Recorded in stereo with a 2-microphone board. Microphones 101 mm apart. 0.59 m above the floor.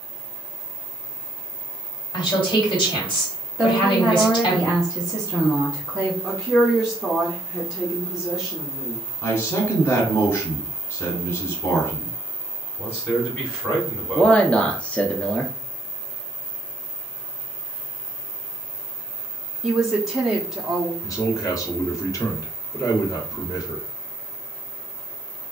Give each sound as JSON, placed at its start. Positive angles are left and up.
{"t": 2.1, "sound": "a woman speaking", "side_deg": 60, "distance_m": 1.8}
{"t": 3.6, "sound": "a woman speaking", "side_deg": 35, "distance_m": 1.3}
{"t": 6.2, "sound": "a woman speaking", "side_deg": 30, "distance_m": 1.1}
{"t": 9.2, "sound": "a man speaking", "side_deg": 25, "distance_m": 1.6}
{"t": 12.8, "sound": "a man speaking", "side_deg": 25, "distance_m": 1.6}
{"t": 14.2, "sound": "a man speaking", "side_deg": 15, "distance_m": 0.6}
{"t": 19.6, "sound": "a woman speaking", "side_deg": 0, "distance_m": 0.7}
{"t": 21.0, "sound": "a man speaking", "side_deg": 35, "distance_m": 1.2}